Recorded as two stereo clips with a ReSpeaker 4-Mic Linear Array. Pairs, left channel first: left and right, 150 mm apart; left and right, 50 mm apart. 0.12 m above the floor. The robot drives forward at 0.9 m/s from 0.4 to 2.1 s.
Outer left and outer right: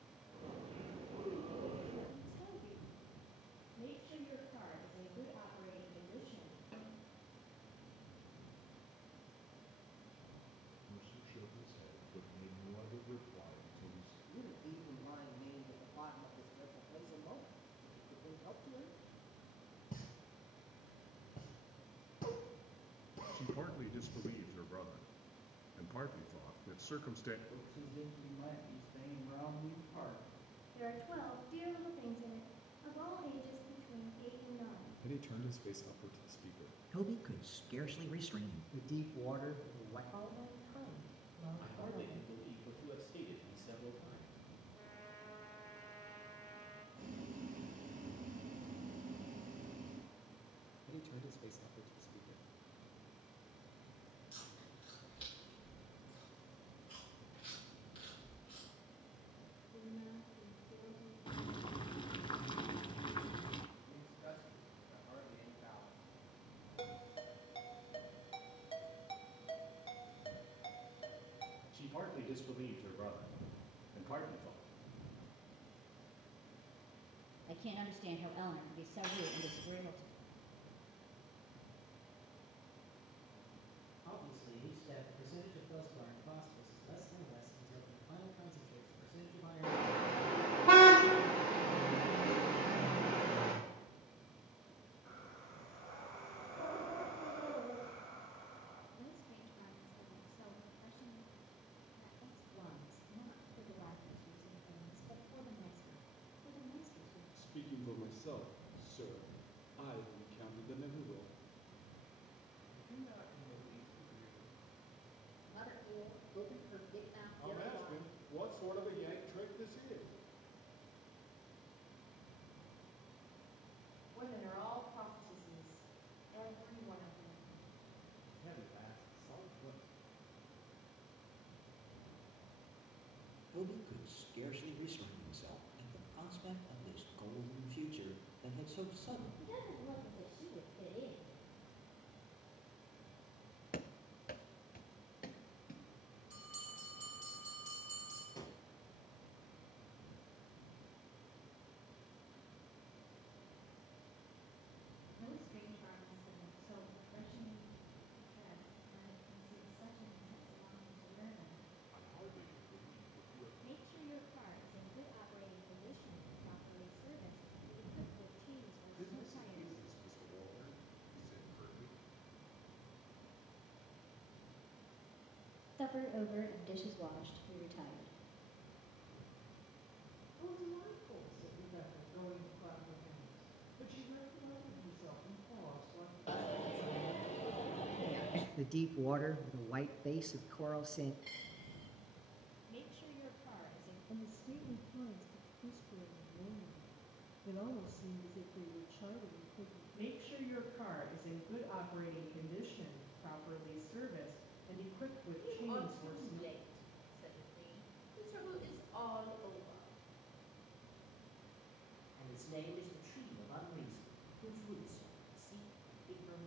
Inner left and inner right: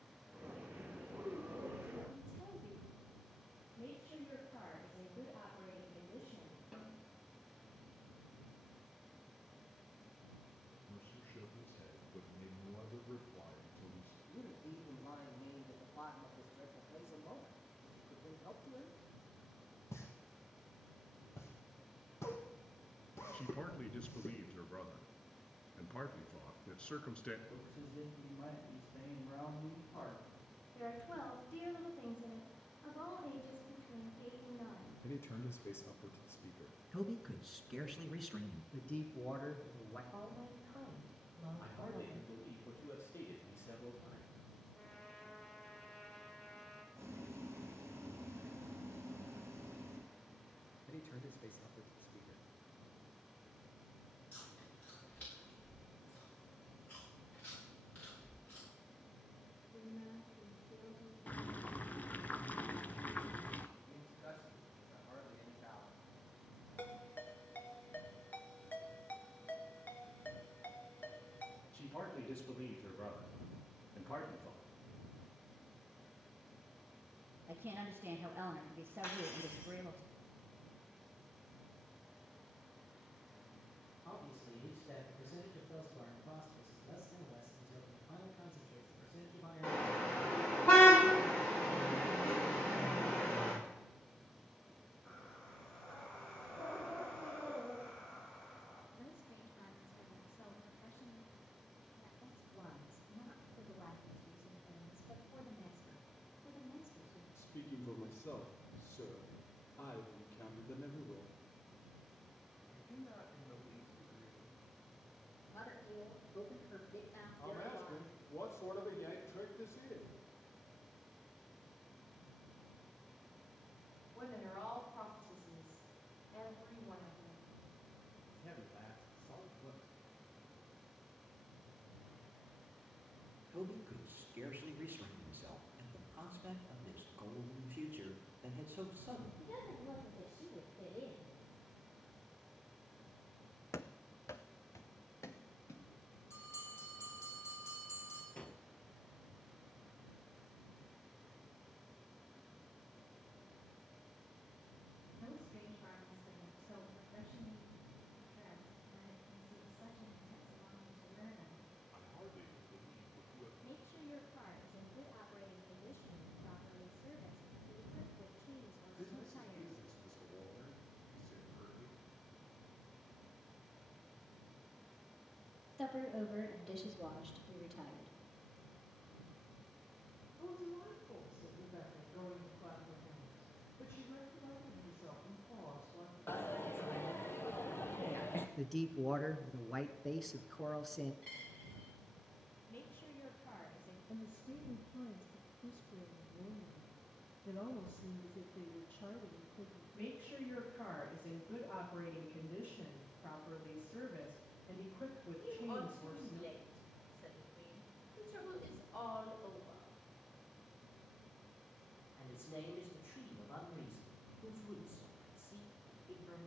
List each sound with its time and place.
1.2 s a woman speaking: 65° left (ahead or behind), 7 m; by 2.8 s 60° left (ahead or behind), 7.5 m
3.8 s a woman speaking: 50° left (ahead or behind), 6 m
6.7 s a snare drum: centre (ahead or behind), 3.5 m
10.9 s a man speaking: 40° left (ahead or behind), 2.5 m
14.3 s a man speaking: 60° left (ahead or behind), 4.5 m
19.9 s a pop: 70° left (ahead or behind), 3 m
23.3 s a man speaking: 20° left (ahead or behind), 1.3 m
27.5 s a man speaking: 50° left (ahead or behind), 8.5 m
30.8 s a woman speaking: 45° left (ahead or behind), 6 m
35.0 s a man speaking: 60° left (ahead or behind), 2 m
36.9 s a man speaking: centre (ahead or behind), 1.3 m
38.7 s a man speaking: 25° left (ahead or behind), 1.8 m
40.1 s a woman speaking: 5° right (ahead or behind), 3.5 m
41.6 s a man speaking: 65° left (ahead or behind), 4.5 m
44.8 s a trumpet: 15° left (ahead or behind), 2 m
47.0 s boiling: 70° right (ahead or behind), 1.6 m
50.9 s a man speaking: 45° left (ahead or behind), 1.9 m
54.3 s chewing: 40° left (ahead or behind), 8.5 m
59.7 s a woman speaking: 40° left (ahead or behind), 9 m
61.3 s boiling: 35° left (ahead or behind), 0.7 m
63.8 s a man speaking: 35° left (ahead or behind), 7.5 m
66.8 s a ringtone: 40° left (ahead or behind), 1.3 m
71.7 s a man speaking: 30° left (ahead or behind), 5 m
77.5 s a woman speaking: 45° right (ahead or behind), 1.9 m
79.0 s cutlery clinking: 60° left (ahead or behind), 4 m
84.0 s a man speaking: 45° left (ahead or behind), 6 m
89.6 s a car horn: 40° left (ahead or behind), 8 m
95.0 s breathing: 20° left (ahead or behind), 6.5 m
98.9 s a woman speaking: 55° left (ahead or behind), 3.5 m
102.2 s a woman speaking: 45° left (ahead or behind), 7 m
107.3 s a man speaking: 50° left (ahead or behind), 3 m
112.7 s a man speaking: 60° left (ahead or behind), 6.5 m
115.5 s a woman speaking: 60° left (ahead or behind), 5 m
117.4 s a man speaking: 70° left (ahead or behind), 3.5 m
124.1 s a woman speaking: 35° left (ahead or behind), 9 m
128.3 s a man speaking: 25° left (ahead or behind), 2.5 m
133.5 s a man speaking: 40° right (ahead or behind), 2.5 m
139.4 s a woman speaking: 30° left (ahead or behind), 3.5 m
143.7 s running footsteps: 80° left, 0.5 m
146.3 s a bell: 60° left (ahead or behind), 4.5 m
148.4 s a gunshot: 25° left (ahead or behind), 0.9 m
155.1 s a woman speaking: 45° left (ahead or behind), 9.5 m
161.9 s a man speaking: 30° left (ahead or behind), 3.5 m
163.6 s a woman speaking: 55° left (ahead or behind), 2 m
169.0 s a man speaking: 25° left (ahead or behind), 5 m
175.8 s a woman speaking: 10° left (ahead or behind), 3.5 m
180.4 s a woman speaking: 45° left (ahead or behind), 3 m
186.3 s a dropped coin: 55° left (ahead or behind), 1.1 m
188.6 s a man speaking: 5° left (ahead or behind), 1.1 m
191.2 s a dropped coin: 30° left (ahead or behind), 6.5 m
192.7 s a woman speaking: 45° left (ahead or behind), 3 m
194.1 s a woman speaking: 40° left (ahead or behind), 2.5 m
199.9 s a woman speaking: 40° left (ahead or behind), 7.5 m
205.4 s a woman speaking: 25° left (ahead or behind), 6.5 m
212.2 s a man speaking: 50° left (ahead or behind), 8 m